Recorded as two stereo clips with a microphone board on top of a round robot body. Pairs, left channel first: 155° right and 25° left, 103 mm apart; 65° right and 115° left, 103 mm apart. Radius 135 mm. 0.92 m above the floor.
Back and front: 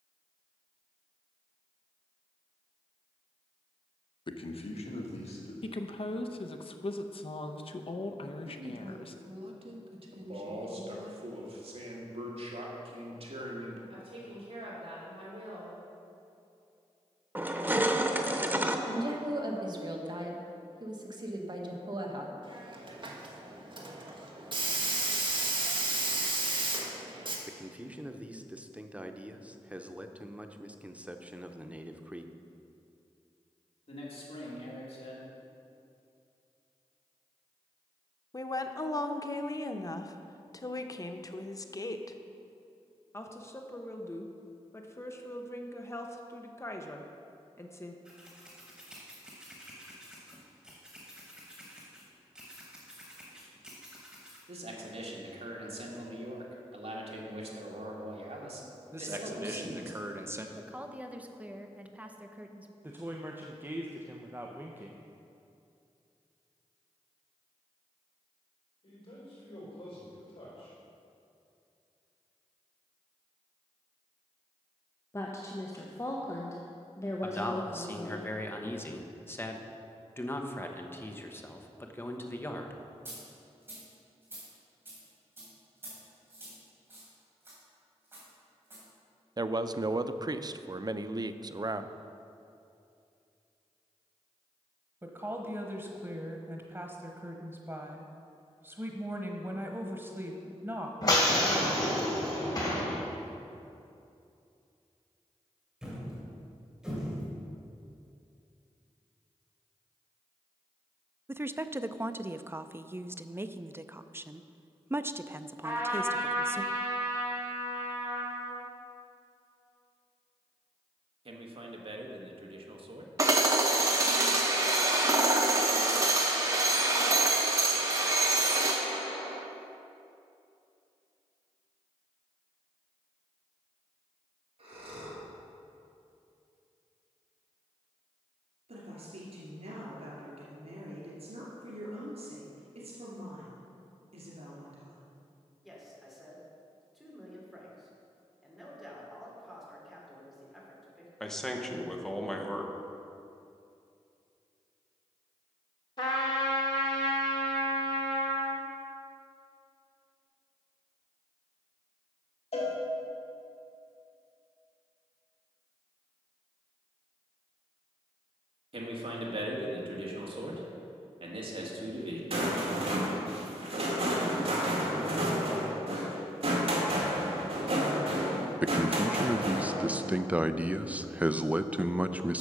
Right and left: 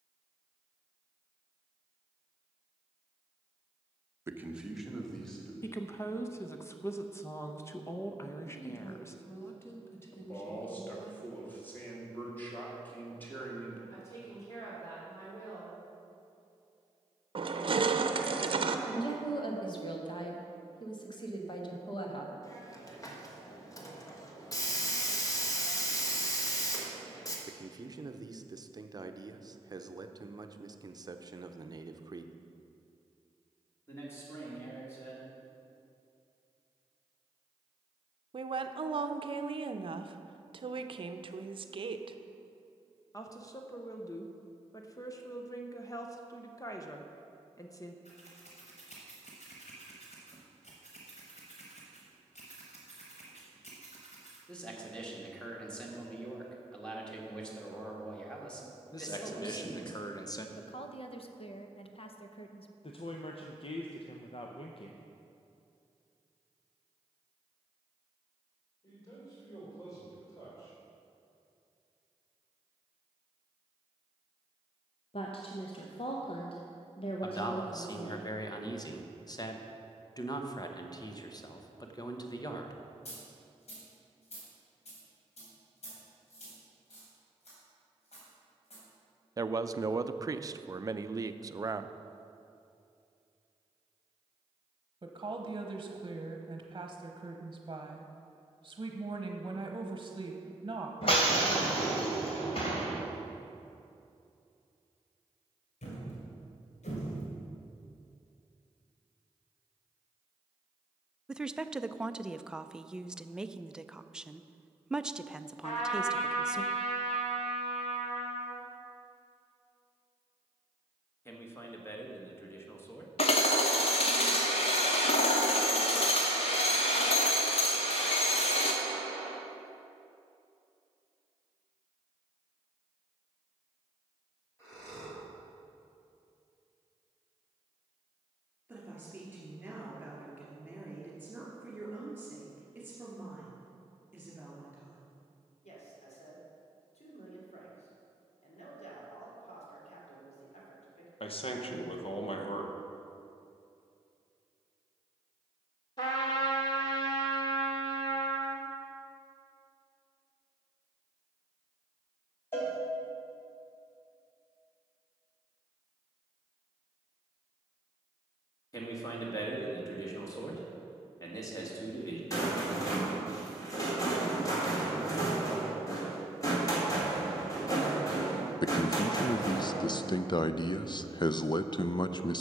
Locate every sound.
4.3 s a man speaking: 175° left, 0.8 m; by 5.5 s 150° right, 2.5 m
5.6 s a woman speaking: 130° right, 0.7 m
8.4 s a woman speaking: straight ahead, 1.5 m
10.1 s a man speaking: 5° left, 2 m
13.9 s a woman speaking: 5° right, 3.5 m
17.4 s crushing: 90° left, 0.7 m
18.9 s a woman speaking: 25° right, 1.4 m
22.4 s a hiss: 10° right, 1.4 m
27.5 s a man speaking: 90° left, 0.8 m
33.9 s a man speaking: 135° right, 2.5 m
38.3 s a woman speaking: 145° left, 0.7 m
43.1 s a woman speaking: 105° right, 0.9 m
48.0 s scissors: 60° right, 0.8 m
54.5 s a man speaking: 15° left, 1.9 m
58.9 s a man speaking: 35° right, 1.0 m
60.6 s a woman speaking: 55° right, 0.9 m
62.8 s a woman speaking: 45° right, 0.7 m
68.8 s a man speaking: 125° right, 4 m
75.1 s a woman speaking: 95° right, 0.8 m
77.2 s a man speaking: 100° right, 1.1 m
83.0 s a dropped coin: 50° right, 3.5 m
89.4 s a man speaking: 65° left, 0.5 m
95.0 s a woman speaking: 75° left, 1.1 m
101.0 s breaking glass: 105° right, 2 m
105.8 s a thud: 65° right, 2 m
111.3 s a woman speaking: 40° left, 0.5 m
115.6 s a trumpet: 45° right, 1.6 m
121.2 s a man speaking: straight ahead, 1.3 m
123.2 s hammering: 40° right, 0.6 m
134.6 s breathing: 5° right, 3.5 m
138.7 s a woman speaking: 35° left, 2.5 m
145.6 s a man speaking: 70° right, 2.5 m
151.2 s a man speaking: 75° right, 1.1 m
156.0 s a trumpet: 115° right, 0.6 m
162.5 s a cowbell: 135° right, 2.0 m
168.7 s a man speaking: 10° right, 1.8 m
172.3 s a rattle: 5° right, 1.9 m
178.6 s a man speaking: 50° right, 0.5 m